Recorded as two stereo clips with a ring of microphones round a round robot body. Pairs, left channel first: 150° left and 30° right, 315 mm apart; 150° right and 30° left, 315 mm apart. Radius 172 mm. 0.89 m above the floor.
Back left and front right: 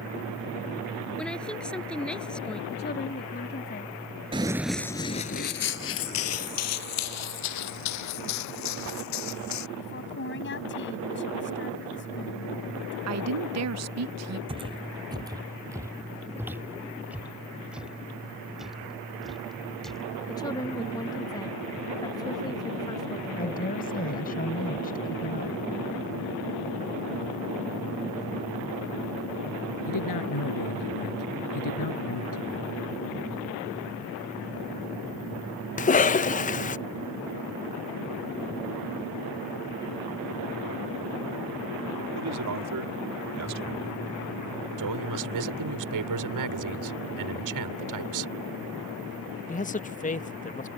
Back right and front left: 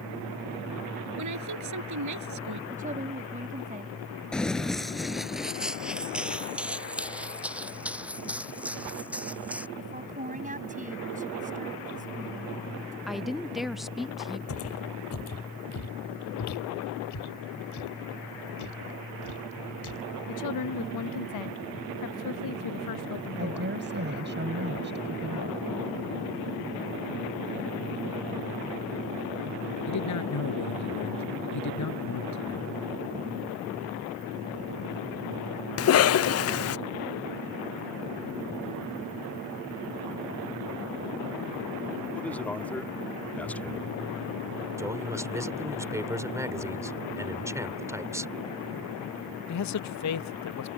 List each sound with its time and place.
1.2 s a woman speaking: 65° left
2.7 s a woman speaking: 95° left
4.3 s running footsteps: 65° right; by 9.7 s 115° left
9.8 s a woman speaking: 95° left
13.1 s a woman speaking: 60° right
14.5 s footsteps: 105° right; by 20.2 s 120° right
20.3 s a woman speaking: 130° right
23.4 s a woman speaking: 85° left
29.9 s a man speaking: 175° left
35.8 s a cough: 155° right
42.1 s a man speaking: 65° right
44.8 s a man speaking: 50° right
49.5 s a man speaking: 150° right